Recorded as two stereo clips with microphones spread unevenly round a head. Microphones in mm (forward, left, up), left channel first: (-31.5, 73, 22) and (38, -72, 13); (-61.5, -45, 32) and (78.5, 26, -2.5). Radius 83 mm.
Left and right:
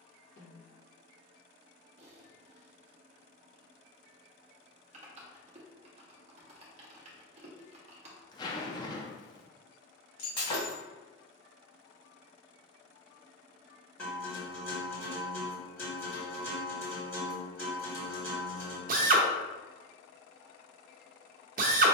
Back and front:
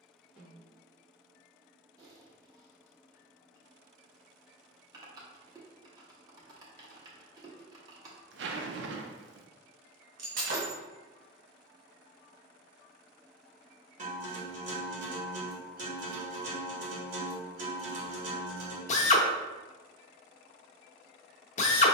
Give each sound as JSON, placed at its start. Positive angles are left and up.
{"t": 0.4, "sound": "a snare drum", "azimuth_deg": 115, "distance_m": 1.9}
{"t": 2.0, "sound": "typing on a keyboard", "azimuth_deg": -45, "distance_m": 0.8}
{"t": 8.3, "sound": "a zipper", "azimuth_deg": 50, "distance_m": 0.5}
{"t": 10.2, "sound": "breaking glass", "azimuth_deg": 70, "distance_m": 1.9}
{"t": 14.0, "sound": "a guitar", "azimuth_deg": 55, "distance_m": 1.2}
{"t": 18.9, "sound": "a drill", "azimuth_deg": -105, "distance_m": 0.6}